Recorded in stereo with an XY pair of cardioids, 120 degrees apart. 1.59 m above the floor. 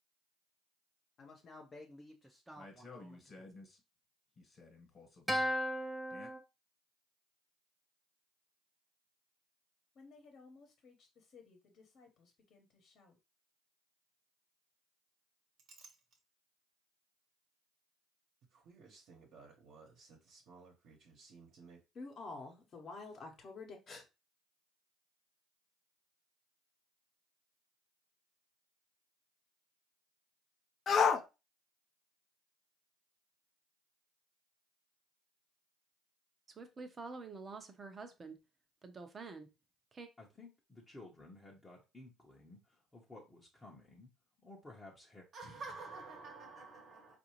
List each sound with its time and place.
1.2 s a man speaking: 55° left, 0.7 m; by 3.5 s 35° right, 1.2 m
2.6 s a man speaking: 40° left, 1.4 m
5.3 s a guitar: 5° right, 0.6 m
9.9 s a woman speaking: 55° left, 1.1 m
15.6 s a clink: 55° right, 1.3 m
18.4 s a man speaking: 65° right, 1.2 m
21.9 s a woman speaking: 40° left, 1.1 m
23.9 s a gasp: 40° left, 1.3 m
30.9 s a shout: 45° left, 0.7 m
36.5 s a woman speaking: 30° right, 0.8 m
40.2 s a man speaking: 20° left, 0.9 m
45.3 s laughter: 35° right, 1.1 m